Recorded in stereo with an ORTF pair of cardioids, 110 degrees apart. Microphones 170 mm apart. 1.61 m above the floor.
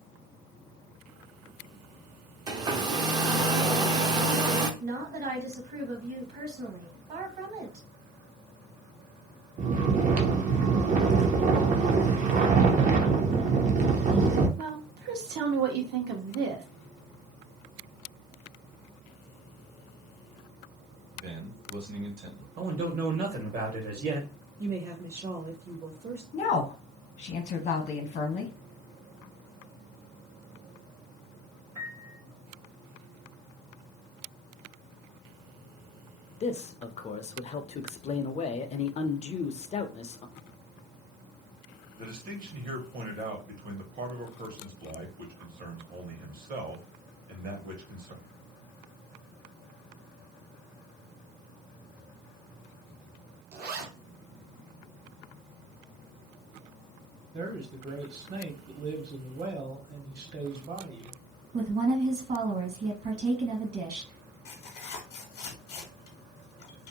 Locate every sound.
2.5 s a hair dryer: 25° right, 0.5 m
4.8 s a woman speaking: 60° right, 1.5 m
9.6 s snoring: 45° right, 0.6 m
14.6 s a woman speaking: 65° right, 0.9 m
21.1 s a man speaking: 60° right, 1.4 m
22.6 s a man speaking: 60° right, 1.3 m
24.6 s a woman speaking: 40° right, 0.8 m
26.3 s a woman speaking: 60° left, 1.0 m
31.8 s a piano: 25° right, 0.8 m
36.4 s a man speaking: 35° left, 0.5 m
42.0 s a man speaking: 55° right, 1.1 m
53.5 s a zipper: 60° right, 0.8 m
57.3 s a man speaking: 60° right, 1.4 m
61.5 s a woman speaking: 55° right, 1.6 m
64.5 s tearing paper: 70° left, 0.8 m